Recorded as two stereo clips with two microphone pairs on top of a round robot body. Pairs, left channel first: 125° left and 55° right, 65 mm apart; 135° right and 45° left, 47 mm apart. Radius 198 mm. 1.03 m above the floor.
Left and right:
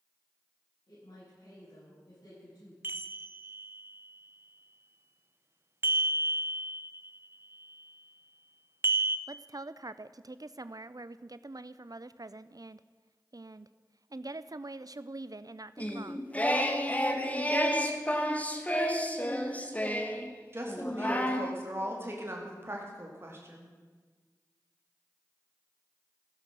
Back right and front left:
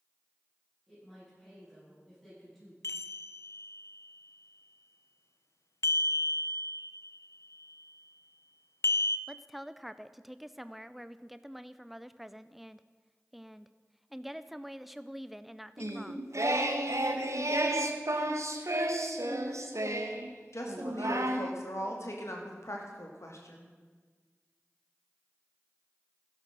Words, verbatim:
It might pay, though, if they could do... Let's tell the carpet to take us somewhere where we can get the money for Mother's present and, and, and get it some way that she'll believe in and not think wrong. Justin and the other folks are all taking on the practical question.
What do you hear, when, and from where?
0.9 s a woman speaking: 140° left, 9 m
2.8 s a chime: 110° right, 0.6 m
9.3 s a woman speaking: 40° right, 0.6 m
15.8 s singing: 55° left, 1.5 m
20.5 s a woman speaking: 110° right, 2.5 m